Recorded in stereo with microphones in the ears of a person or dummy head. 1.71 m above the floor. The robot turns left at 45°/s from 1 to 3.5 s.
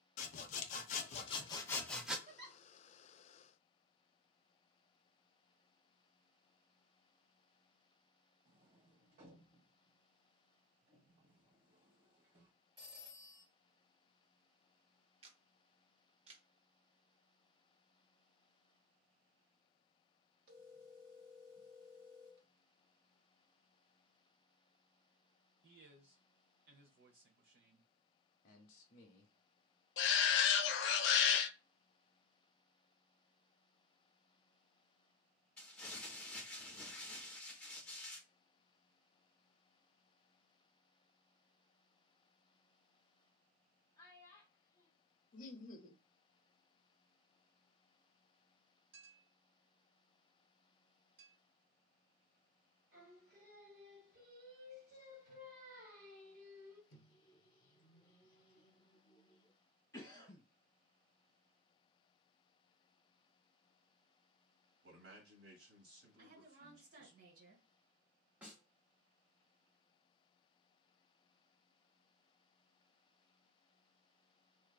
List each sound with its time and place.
0.2 s sawing: 50° left, 0.5 m; by 2.2 s 5° right, 0.5 m
2.3 s a giggle: 65° right (ahead or behind), 1.3 m
8.4 s a sliding door: 60° right (ahead or behind), 1.1 m
12.8 s a phone ringing: 40° right (ahead or behind), 1.3 m
15.2 s a camera shutter: 30° right (ahead or behind), 0.6 m
20.5 s a phone ringing: 60° right (ahead or behind), 1.1 m
25.6 s a man speaking: 65° right (ahead or behind), 0.7 m
28.4 s a man speaking: 45° left (ahead or behind), 0.6 m
30.0 s a shout: 75° left (ahead or behind), 0.6 m
35.6 s crumpling: 5° left (ahead or behind), 0.9 m
44.0 s a child speaking: 15° left (ahead or behind), 1.0 m
45.3 s laughter: 50° left (ahead or behind), 0.6 m
48.9 s a clink: 60° right (ahead or behind), 1.6 m
52.9 s singing: 60° right (ahead or behind), 1.7 m
56.9 s a microwave: 55° left (ahead or behind), 0.9 m
59.9 s a cough: 20° left (ahead or behind), 1.3 m
64.8 s a man speaking: 80° right, 1.6 m
66.2 s a woman speaking: 50° right (ahead or behind), 1.6 m
68.4 s a snare drum: 10° right (ahead or behind), 0.9 m